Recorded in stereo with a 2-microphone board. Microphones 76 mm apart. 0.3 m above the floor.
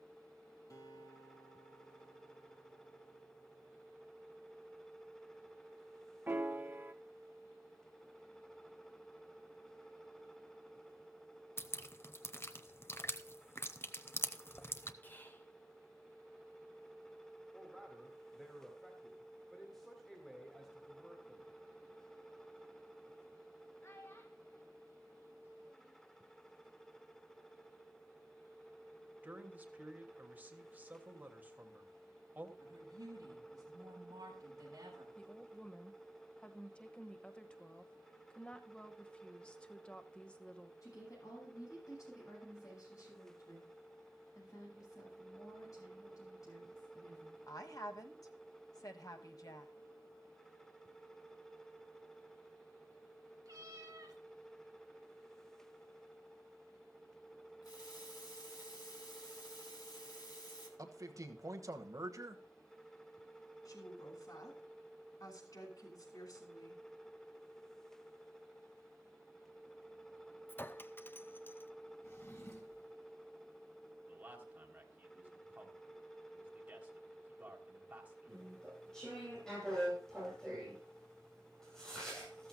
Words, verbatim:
During this period, I received several letters from her. All her beauty was more marked than ever. The old woman, having taken the other twelve, could not well refuse to adopt these little. She gave it all immediately to the organization she worked with, and found herself more tangled in duress than ever. I haven't, said Happy Jack. Up fifteen points on a merger? She will go fat? Asked Judkins fiercely. The last time Raki was Republican, was the guest of the dark and basket. Chewing apple part three.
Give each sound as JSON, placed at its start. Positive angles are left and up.
{"t": 0.7, "sound": "a guitar", "side_deg": 50, "distance_m": 2.5}
{"t": 6.3, "sound": "a piano", "side_deg": -25, "distance_m": 0.7}
{"t": 11.6, "sound": "dripping", "side_deg": 35, "distance_m": 0.8}
{"t": 15.0, "sound": "whispering", "side_deg": 25, "distance_m": 1.6}
{"t": 17.5, "sound": "a man speaking", "side_deg": 5, "distance_m": 2.0}
{"t": 23.8, "sound": "a child speaking", "side_deg": 35, "distance_m": 0.8}
{"t": 29.2, "sound": "a man speaking", "side_deg": -20, "distance_m": 1.3}
{"t": 32.6, "sound": "a woman speaking", "side_deg": -45, "distance_m": 7.5}
{"t": 35.2, "sound": "a woman speaking", "side_deg": 15, "distance_m": 1.1}
{"t": 40.8, "sound": "a woman speaking", "side_deg": 50, "distance_m": 10.0}
{"t": 47.5, "sound": "a woman speaking", "side_deg": 55, "distance_m": 1.5}
{"t": 53.5, "sound": "a cat meowing", "side_deg": -50, "distance_m": 2.0}
{"t": 57.6, "sound": "a running tap", "side_deg": 65, "distance_m": 2.0}
{"t": 60.8, "sound": "a man speaking", "side_deg": -45, "distance_m": 1.2}
{"t": 63.6, "sound": "a woman speaking", "side_deg": 55, "distance_m": 3.0}
{"t": 70.5, "sound": "a clink", "side_deg": 30, "distance_m": 0.5}
{"t": 72.0, "sound": "a drawer", "side_deg": 40, "distance_m": 3.0}
{"t": 74.1, "sound": "a man speaking", "side_deg": -20, "distance_m": 1.7}
{"t": 78.3, "sound": "chewing", "side_deg": 10, "distance_m": 9.0}